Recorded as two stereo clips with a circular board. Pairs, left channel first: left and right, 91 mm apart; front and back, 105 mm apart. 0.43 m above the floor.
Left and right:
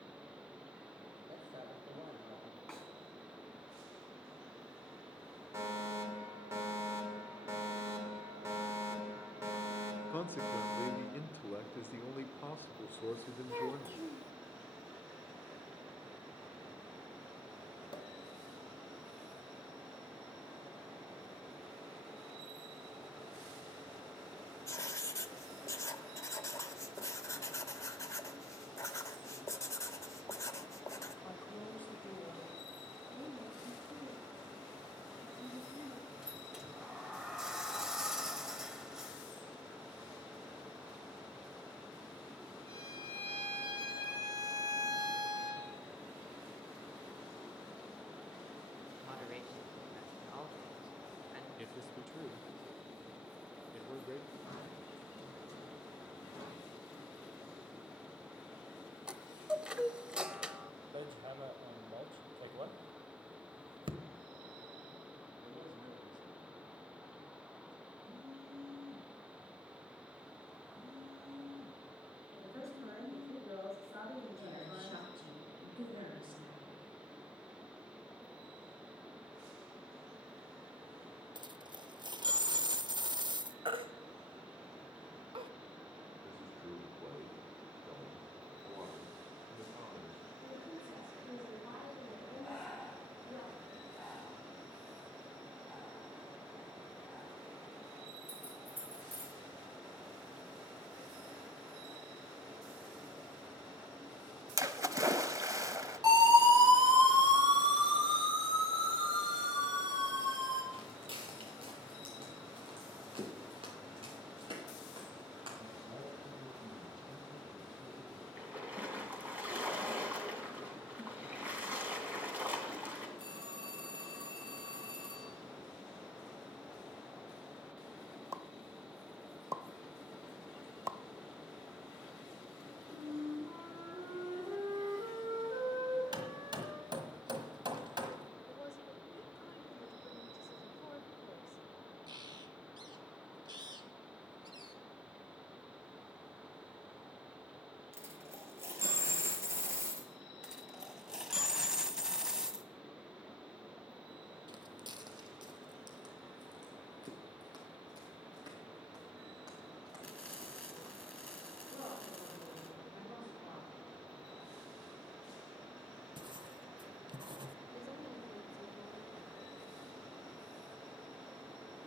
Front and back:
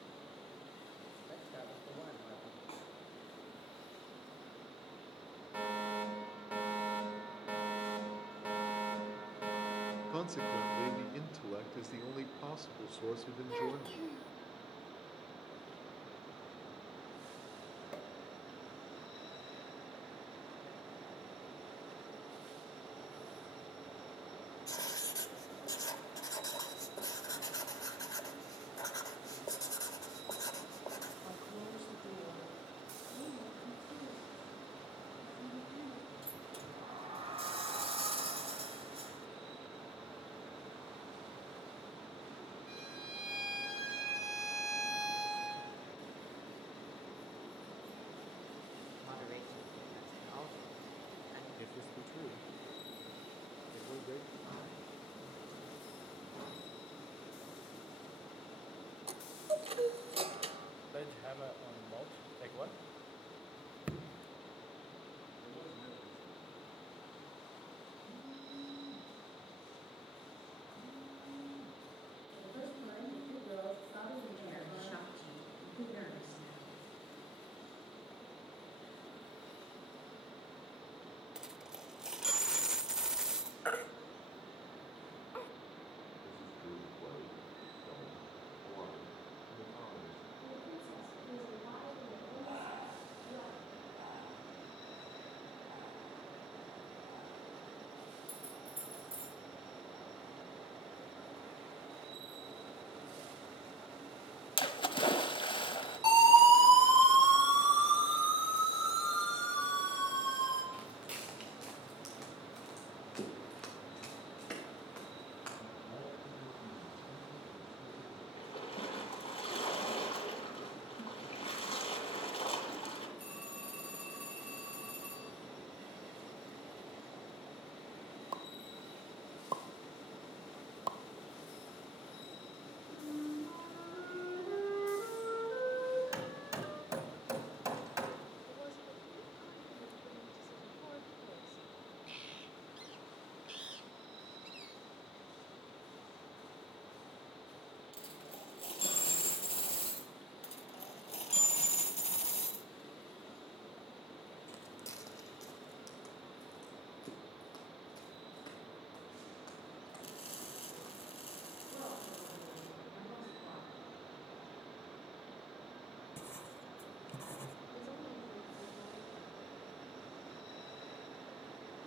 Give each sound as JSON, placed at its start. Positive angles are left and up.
{"t": 1.3, "sound": "a man speaking", "azimuth_deg": -85, "distance_m": 1.7}
{"t": 2.7, "sound": "a snare drum", "azimuth_deg": 5, "distance_m": 3.5}
{"t": 5.5, "sound": "a fire alarm", "azimuth_deg": -115, "distance_m": 2.5}
{"t": 10.1, "sound": "a man speaking", "azimuth_deg": 105, "distance_m": 0.7}
{"t": 13.5, "sound": "a child speaking", "azimuth_deg": -75, "distance_m": 0.9}
{"t": 17.9, "sound": "a pop", "azimuth_deg": 100, "distance_m": 1.2}
{"t": 24.7, "sound": "writing", "azimuth_deg": 45, "distance_m": 0.9}
{"t": 31.2, "sound": "a woman speaking", "azimuth_deg": 160, "distance_m": 2.0}
{"t": 33.1, "sound": "a woman speaking", "azimuth_deg": -145, "distance_m": 8.0}
{"t": 36.2, "sound": "a sliding door", "azimuth_deg": -175, "distance_m": 1.2}
{"t": 42.7, "sound": "a violin", "azimuth_deg": -90, "distance_m": 5.5}
{"t": 49.0, "sound": "a man speaking", "azimuth_deg": -160, "distance_m": 1.3}
{"t": 51.6, "sound": "a man speaking", "azimuth_deg": 0, "distance_m": 0.7}
{"t": 54.3, "sound": "a drawer", "azimuth_deg": -140, "distance_m": 6.0}
{"t": 59.1, "sound": "a chime", "azimuth_deg": -170, "distance_m": 0.7}
{"t": 60.9, "sound": "hammering", "azimuth_deg": -105, "distance_m": 0.9}
{"t": 65.4, "sound": "a man speaking", "azimuth_deg": -65, "distance_m": 2.5}
{"t": 68.0, "sound": "a phone buzzing", "azimuth_deg": -85, "distance_m": 4.0}
{"t": 72.3, "sound": "a woman speaking", "azimuth_deg": -145, "distance_m": 5.0}
{"t": 74.4, "sound": "a woman speaking", "azimuth_deg": -80, "distance_m": 6.0}
{"t": 81.3, "sound": "a dropped coin", "azimuth_deg": -95, "distance_m": 0.6}
{"t": 83.7, "sound": "a baby crying", "azimuth_deg": -70, "distance_m": 0.8}
{"t": 86.2, "sound": "a man speaking", "azimuth_deg": -55, "distance_m": 1.8}
{"t": 90.4, "sound": "a woman speaking", "azimuth_deg": -160, "distance_m": 5.5}
{"t": 92.4, "sound": "breathing", "azimuth_deg": 175, "distance_m": 3.0}
{"t": 98.3, "sound": "keys jangling", "azimuth_deg": -155, "distance_m": 7.0}
{"t": 104.6, "sound": "a splash", "azimuth_deg": -35, "distance_m": 0.7}
{"t": 106.0, "sound": "a siren", "azimuth_deg": -135, "distance_m": 7.0}
{"t": 110.7, "sound": "footsteps", "azimuth_deg": -105, "distance_m": 3.0}
{"t": 115.6, "sound": "a man speaking", "azimuth_deg": -65, "distance_m": 4.5}
{"t": 118.3, "sound": "a splash", "azimuth_deg": -20, "distance_m": 2.5}
{"t": 123.2, "sound": "a phone ringing", "azimuth_deg": -75, "distance_m": 5.5}
{"t": 128.3, "sound": "a pop", "azimuth_deg": -145, "distance_m": 0.6}
{"t": 132.9, "sound": "a flute", "azimuth_deg": -60, "distance_m": 4.5}
{"t": 136.1, "sound": "hammering", "azimuth_deg": -120, "distance_m": 1.5}
{"t": 138.5, "sound": "a woman speaking", "azimuth_deg": 45, "distance_m": 1.2}
{"t": 142.1, "sound": "a bird", "azimuth_deg": -105, "distance_m": 1.2}
{"t": 147.9, "sound": "a dropped coin", "azimuth_deg": -30, "distance_m": 3.0}
{"t": 150.4, "sound": "a dropped coin", "azimuth_deg": -5, "distance_m": 1.0}
{"t": 154.5, "sound": "footsteps", "azimuth_deg": -65, "distance_m": 0.8}
{"t": 160.0, "sound": "frying", "azimuth_deg": 10, "distance_m": 3.0}
{"t": 161.7, "sound": "a woman speaking", "azimuth_deg": -120, "distance_m": 7.5}
{"t": 166.2, "sound": "writing", "azimuth_deg": -65, "distance_m": 0.8}
{"t": 167.7, "sound": "a woman speaking", "azimuth_deg": -50, "distance_m": 1.8}